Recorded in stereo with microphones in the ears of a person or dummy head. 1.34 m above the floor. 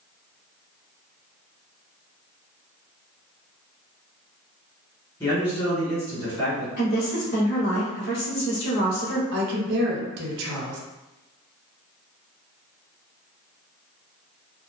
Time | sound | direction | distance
5.2 | a man speaking | 25° left (ahead or behind) | 1.7 m
6.8 | a woman speaking | 50° left (ahead or behind) | 1.0 m
9.3 | a woman speaking | 65° right (ahead or behind) | 0.7 m